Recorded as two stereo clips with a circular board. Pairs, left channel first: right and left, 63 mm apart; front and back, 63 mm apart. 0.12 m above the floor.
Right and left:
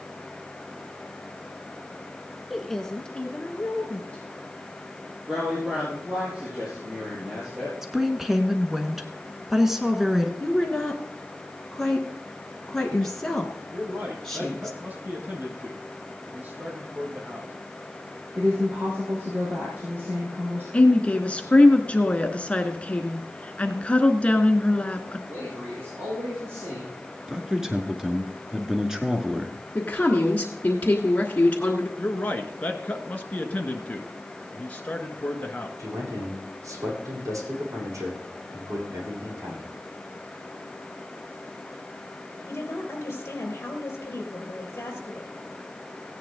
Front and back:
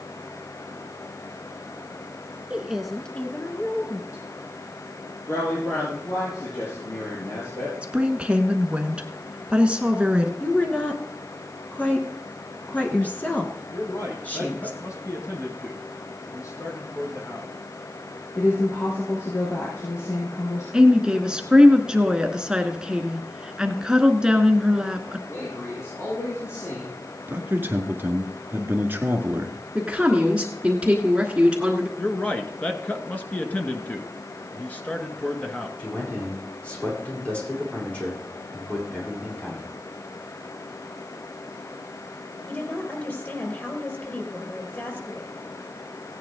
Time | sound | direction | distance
2.5 | a woman speaking | 175° right | 1.1 m
5.3 | a woman speaking | 20° left | 5 m
7.8 | a woman speaking | 165° left | 1.1 m
10.4 | a woman speaking | 20° right | 1.5 m
13.7 | a man speaking | 30° left | 4 m
18.4 | a woman speaking | 40° left | 4 m
20.7 | a woman speaking | 125° right | 1.2 m
25.3 | a man speaking | 45° left | 6 m
27.3 | a man speaking | 165° left | 1.5 m
29.8 | a man speaking | 125° right | 1.3 m
32.0 | a man speaking | 45° right | 1.3 m
35.8 | a man speaking | 65° left | 7.5 m
42.5 | a woman speaking | 50° right | 3.5 m